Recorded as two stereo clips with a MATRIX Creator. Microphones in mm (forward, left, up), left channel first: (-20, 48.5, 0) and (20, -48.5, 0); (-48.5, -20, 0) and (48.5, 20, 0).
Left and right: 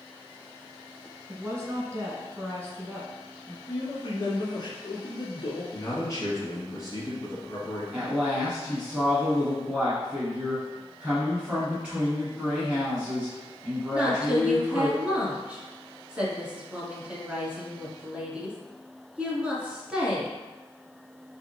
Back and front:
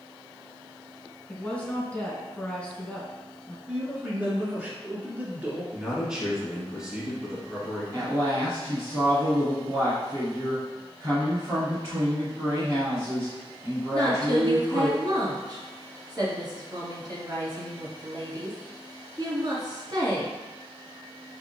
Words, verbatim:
He was not dead, for I stood up. Not cheerfully proceeded with a preparation. At last he saw the little black figure coming from between the gray houses and gradually... Not till you've had lunch, said Missus Wilmington, rising with the ladies. You must stay.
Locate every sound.
1.3 s a woman speaking: 90° right, 1.1 m
3.7 s a man speaking: 95° left, 1.8 m
5.7 s a man speaking: 95° left, 1.2 m
7.9 s a woman speaking: straight ahead, 1.8 m
13.9 s a woman speaking: 10° left, 1.4 m